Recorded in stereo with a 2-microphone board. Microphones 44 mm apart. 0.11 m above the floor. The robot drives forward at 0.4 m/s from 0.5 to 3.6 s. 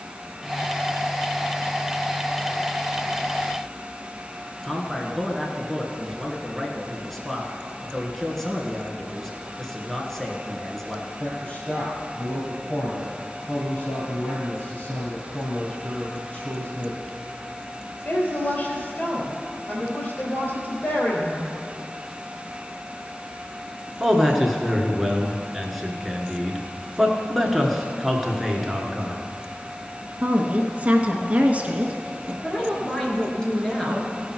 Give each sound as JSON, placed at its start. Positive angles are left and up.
{"t": 4.6, "sound": "a man speaking", "side_deg": 10, "distance_m": 1.5}
{"t": 11.2, "sound": "a man speaking", "side_deg": 40, "distance_m": 2.5}
{"t": 18.1, "sound": "a woman speaking", "side_deg": 50, "distance_m": 2.5}
{"t": 24.0, "sound": "a man speaking", "side_deg": 0, "distance_m": 1.4}
{"t": 30.2, "sound": "a woman speaking", "side_deg": -35, "distance_m": 1.2}
{"t": 32.4, "sound": "a woman speaking", "side_deg": 15, "distance_m": 2.0}